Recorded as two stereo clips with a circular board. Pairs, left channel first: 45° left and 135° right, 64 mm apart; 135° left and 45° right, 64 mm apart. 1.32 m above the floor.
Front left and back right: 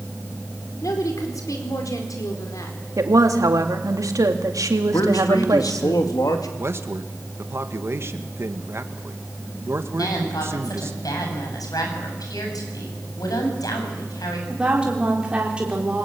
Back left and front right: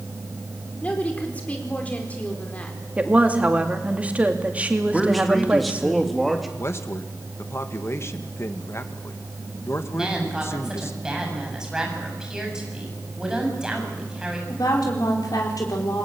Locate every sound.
0.8 s a woman speaking: 70° left, 4.5 m
3.0 s a woman speaking: 110° right, 3 m
4.9 s a man speaking: 45° left, 3 m
6.6 s a man speaking: straight behind, 1.9 m
9.9 s a woman speaking: 35° left, 7.5 m
14.5 s a woman speaking: 150° left, 3.5 m